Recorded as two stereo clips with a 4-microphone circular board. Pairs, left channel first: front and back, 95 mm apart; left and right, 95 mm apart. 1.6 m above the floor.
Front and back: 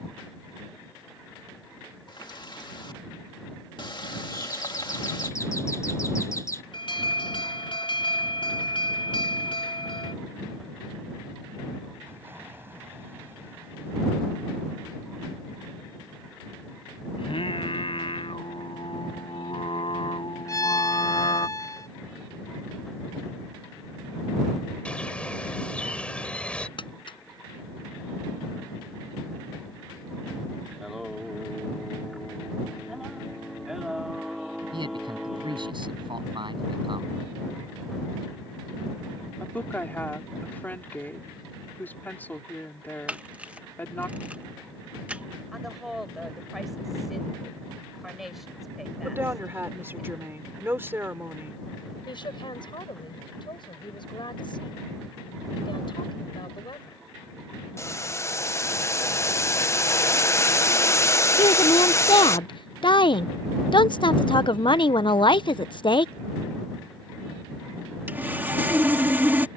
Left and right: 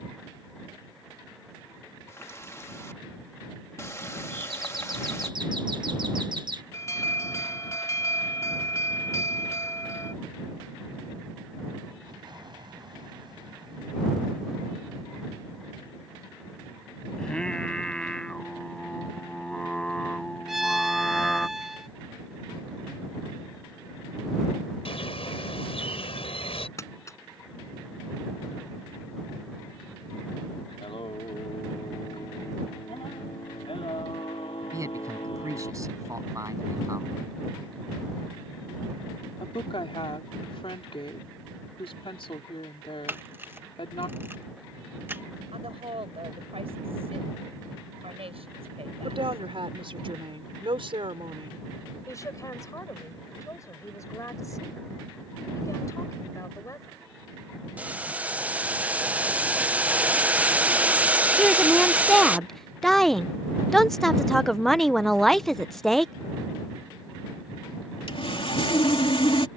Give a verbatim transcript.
He had become capricious and fault-finding and tolerant. A book I have, a friend gave, whose pencil here and there had not... On the whole, the, the price is simple. Carnations pay best. Put down your hat, Mister Germain. No ceremony. He shook hands heartily and told her he was glad to see her. He began talking about the weather. Here's a man stabbed, dying. Don't stop to talk of money when a life is at stake.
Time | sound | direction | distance
2.1 | a running tap | 30° left | ?
4.3 | a doorbell | 55° right | ?
6.7 | an alarm | 30° left | ?
12.1 | an explosion | 115° right | ?
17.2 | singing | 10° left | ?
20.5 | a violin | 5° right | ?
24.9 | a bird | 80° left | ?
26.8 | crumpling | 30° left | ?
30.7 | singing | 95° left | ?
34.7 | a man speaking | 145° right | ?
39.4 | a woman speaking | 70° left | ?
43.1 | a camera shutter | 125° right | ?
45.5 | a woman speaking | 95° right | ?
49.0 | a woman speaking | 115° right | ?
52.1 | a woman speaking | 35° left | ?
57.8 | boiling | 25° right | ?
61.4 | a woman speaking | 5° left | ?
68.1 | sawing | 110° left | ?